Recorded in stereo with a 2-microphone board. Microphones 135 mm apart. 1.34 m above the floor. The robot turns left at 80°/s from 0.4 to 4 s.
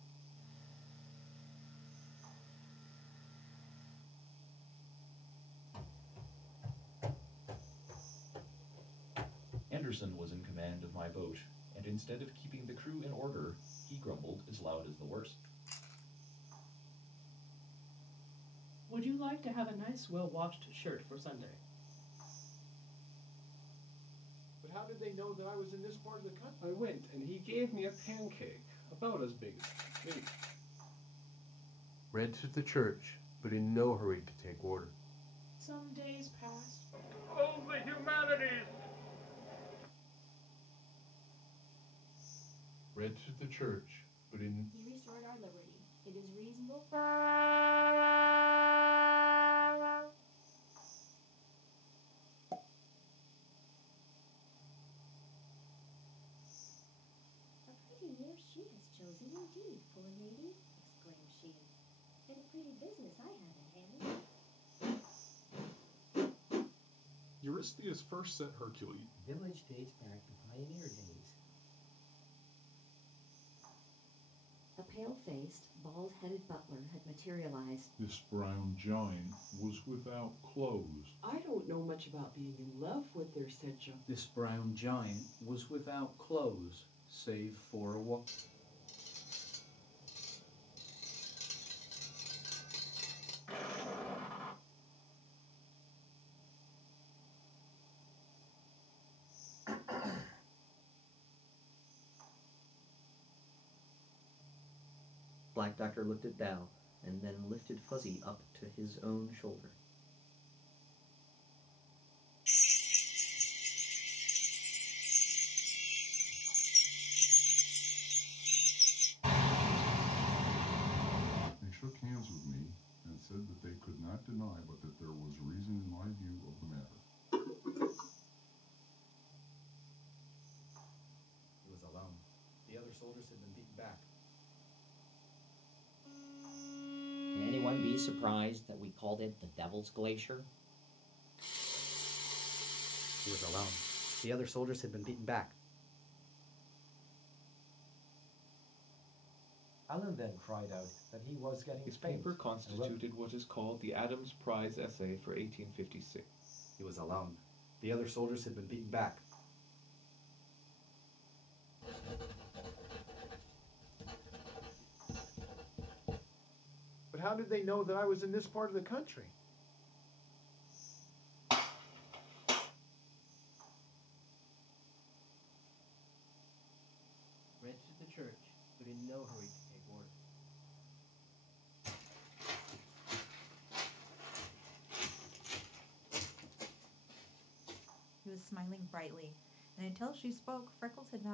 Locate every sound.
5.7 s running footsteps: centre (ahead or behind), 1.8 m; by 9.6 s 50° right (ahead or behind), 2 m
9.7 s a man speaking: 80° right, 1.8 m
15.4 s chewing: 20° left (ahead or behind), 0.6 m
18.9 s a woman speaking: 60° right (ahead or behind), 1.2 m
24.6 s a man speaking: 55° right (ahead or behind), 1.1 m
26.6 s a man speaking: 70° right (ahead or behind), 1.0 m
29.6 s a camera shutter: 30° left (ahead or behind), 1.1 m
32.1 s a man speaking: 25° left (ahead or behind), 0.6 m
35.6 s a woman speaking: 80° right, 1.7 m
36.9 s a shout: 10° left (ahead or behind), 0.8 m
43.0 s a man speaking: 60° left (ahead or behind), 1.5 m
44.7 s a woman speaking: 50° right (ahead or behind), 0.9 m
46.9 s a trumpet: 50° right (ahead or behind), 0.8 m
52.5 s a pop: 30° right (ahead or behind), 0.5 m
57.7 s a woman speaking: 45° left (ahead or behind), 1.4 m
64.0 s a whoosh: 55° left (ahead or behind), 1.4 m
67.4 s a man speaking: 40° right (ahead or behind), 0.8 m
69.2 s a man speaking: 60° left (ahead or behind), 1.6 m
74.8 s a woman speaking: 25° right (ahead or behind), 0.8 m
78.0 s a man speaking: 55° right (ahead or behind), 0.8 m
81.2 s a woman speaking: 55° right (ahead or behind), 1.6 m
84.1 s a man speaking: 35° left (ahead or behind), 1.2 m
88.3 s a clink: 65° left (ahead or behind), 0.9 m
93.5 s an explosion: 10° left (ahead or behind), 1.6 m
99.7 s throat clearing: 25° right (ahead or behind), 1.2 m
105.5 s a man speaking: 10° right (ahead or behind), 0.5 m
112.5 s a drill: 60° left (ahead or behind), 0.5 m
119.2 s hammering: 65° right (ahead or behind), 2 m
121.6 s a man speaking: 30° left (ahead or behind), 1.9 m
127.3 s a rattle: 30° left (ahead or behind), 0.9 m
131.6 s a man speaking: 75° left (ahead or behind), 1.3 m
136.1 s a violin: 35° left (ahead or behind), 1.3 m
137.3 s a man speaking: 55° right (ahead or behind), 0.5 m
141.4 s a running tap: 40° left (ahead or behind), 0.7 m
143.2 s a man speaking: 5° right (ahead or behind), 0.6 m
149.9 s a man speaking: 30° right (ahead or behind), 1.1 m
151.9 s a man speaking: 60° right (ahead or behind), 0.6 m
156.8 s a man speaking: 65° right (ahead or behind), 1.1 m
161.8 s writing: 40° left (ahead or behind), 0.8 m
167.1 s a man speaking: 15° left (ahead or behind), 0.6 m
171.5 s a gunshot: 40° right (ahead or behind), 1.9 m
177.6 s a man speaking: 80° right, 1.2 m
181.8 s footsteps: 55° right (ahead or behind), 2 m; by 187.8 s 45° left (ahead or behind), 1.8 m
188.2 s a woman speaking: 5° right (ahead or behind), 0.7 m